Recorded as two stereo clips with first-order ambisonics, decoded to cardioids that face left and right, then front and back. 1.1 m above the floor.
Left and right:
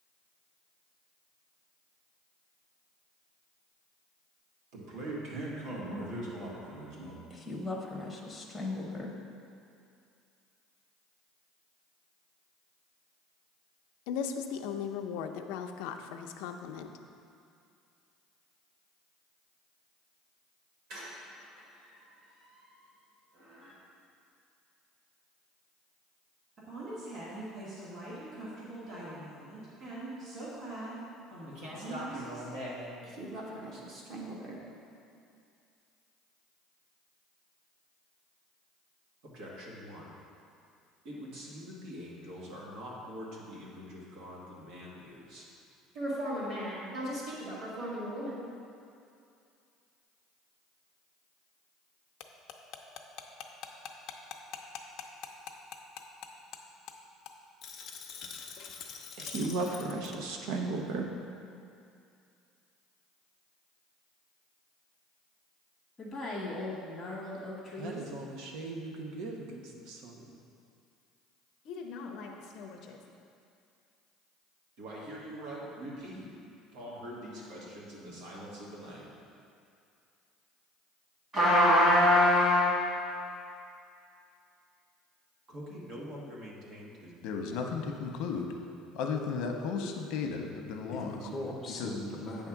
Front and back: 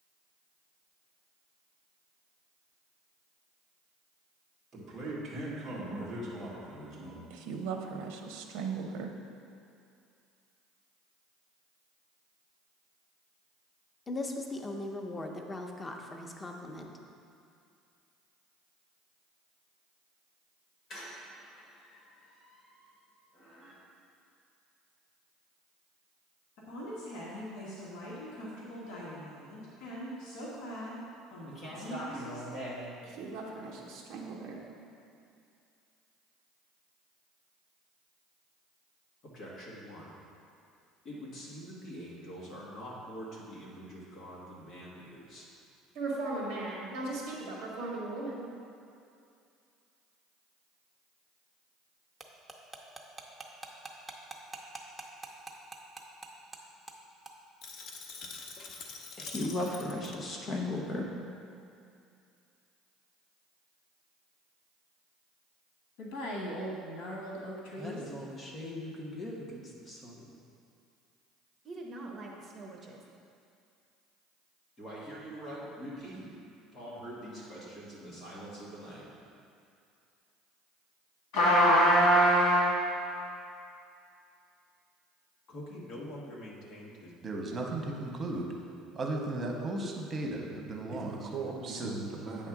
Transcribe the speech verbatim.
If you love her, I shall strangle her. And this was the only reward that Ralph got for his compliment. Upon his head he placed a light and comfortable dining element, and, so clad, on the You can't twenty stop me, horses. Dorothy. If you love her, I shall strangle her. Objection one. It would seem that the angels are not more to the image of God than man is. To reform a man, not to speak about reforming a woman. If you love her, I shall strangle her. Goodbye, you old gnarled oak trees. That is all the shade you can give against the sun. He did not like the snow witches. Do I hear you right? Repeat. Tom heard these questions in the silence of the night. Koki no longer maintained his... There is nothing to conclude, other than that hosts of data have been lost because of the matter.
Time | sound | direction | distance
4.7 | a man speaking | 110° right | 1.8 m
7.3 | a woman speaking | straight behind | 0.7 m
14.1 | a woman speaking | 75° left | 0.5 m
20.9 | a squeak | 55° right | 1.9 m
26.6 | a woman speaking | 30° right | 1.3 m
31.4 | a man speaking | 75° right | 2.5 m
33.0 | a woman speaking | 135° right | 0.9 m
39.2 | a man speaking | 55° right | 1.6 m
46.0 | a woman speaking | 135° right | 1.8 m
52.2 | cutlery clinking | 100° left | 0.5 m
57.6 | a dropped coin | 35° left | 0.7 m
59.2 | a woman speaking | 65° right | 0.8 m
66.0 | a woman speaking | 5° left | 1.2 m
67.8 | a woman speaking | 70° right | 0.8 m
71.7 | a woman speaking | 120° left | 0.6 m
74.8 | a man speaking | 75° right | 2 m
81.3 | a trumpet | 20° right | 2 m
85.5 | a man speaking | 40° right | 1.3 m
87.2 | a man speaking | 110° left | 0.7 m
90.9 | a man speaking | 165° left | 0.7 m